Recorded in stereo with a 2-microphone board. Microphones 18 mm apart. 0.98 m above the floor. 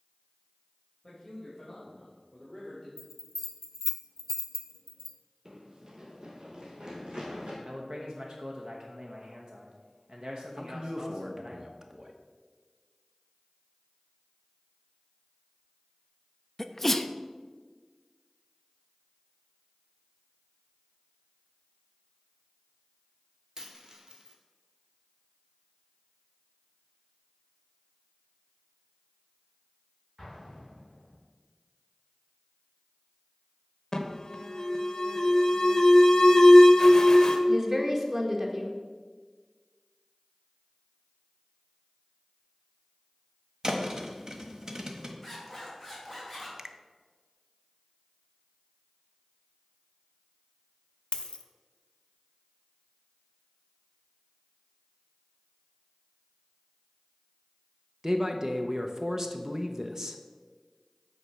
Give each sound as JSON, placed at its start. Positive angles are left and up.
{"t": 1.0, "sound": "a man speaking", "side_deg": 35, "distance_m": 2.0}
{"t": 3.0, "sound": "a bell", "side_deg": 25, "distance_m": 0.9}
{"t": 5.5, "sound": "running footsteps", "side_deg": -30, "distance_m": 1.2}
{"t": 7.7, "sound": "a man speaking", "side_deg": -55, "distance_m": 1.1}
{"t": 10.6, "sound": "a man speaking", "side_deg": -35, "distance_m": 1.1}
{"t": 16.6, "sound": "a sneeze", "side_deg": 15, "distance_m": 0.5}
{"t": 23.6, "sound": "a dropped coin", "side_deg": -45, "distance_m": 1.1}
{"t": 30.2, "sound": "an explosion", "side_deg": -20, "distance_m": 4.0}
{"t": 33.9, "sound": "an alarm", "side_deg": 40, "distance_m": 0.9}
{"t": 37.5, "sound": "a woman speaking", "side_deg": -25, "distance_m": 1.5}
{"t": 43.6, "sound": "a thud", "side_deg": -40, "distance_m": 1.1}
{"t": 45.2, "sound": "a zipper", "side_deg": -5, "distance_m": 3.0}
{"t": 46.6, "sound": "a finger snap", "side_deg": -30, "distance_m": 0.5}
{"t": 51.1, "sound": "a dropped coin", "side_deg": 70, "distance_m": 0.7}
{"t": 58.0, "sound": "a man speaking", "side_deg": -30, "distance_m": 0.9}